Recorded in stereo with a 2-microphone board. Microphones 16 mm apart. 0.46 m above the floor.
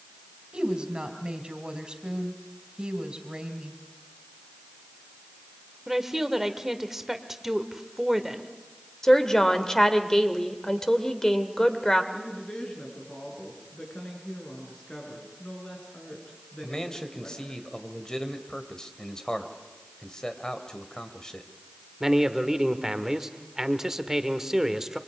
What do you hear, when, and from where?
0.5 s a woman speaking: 70° right (ahead or behind), 2.5 m
5.9 s a woman speaking: 25° right (ahead or behind), 1.8 m
9.0 s a woman speaking: 35° left (ahead or behind), 1.9 m
12.1 s a woman speaking: 75° left (ahead or behind), 6.5 m
16.6 s a man speaking: 40° left (ahead or behind), 2.0 m
22.0 s a man speaking: 20° right (ahead or behind), 1.7 m